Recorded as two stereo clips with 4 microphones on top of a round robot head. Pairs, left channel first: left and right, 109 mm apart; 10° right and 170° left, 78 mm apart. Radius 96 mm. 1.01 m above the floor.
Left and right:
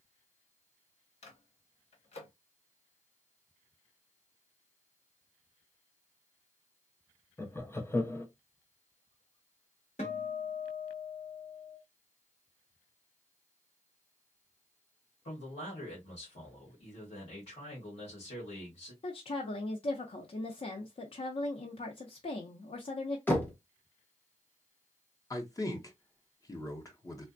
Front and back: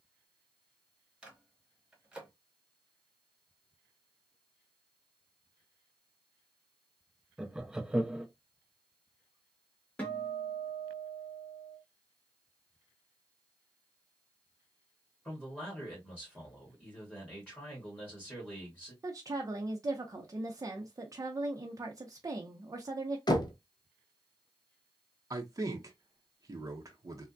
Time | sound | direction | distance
1.2 | a microwave | 95° left | 1.3 m
7.4 | laughter | 105° left | 0.7 m
10.0 | a guitar | 60° left | 0.8 m
15.2 | a man speaking | 65° left | 1.7 m
19.0 | a woman speaking | 125° left | 0.6 m
23.3 | knocking | 20° left | 0.8 m
25.3 | a man speaking | 140° left | 0.7 m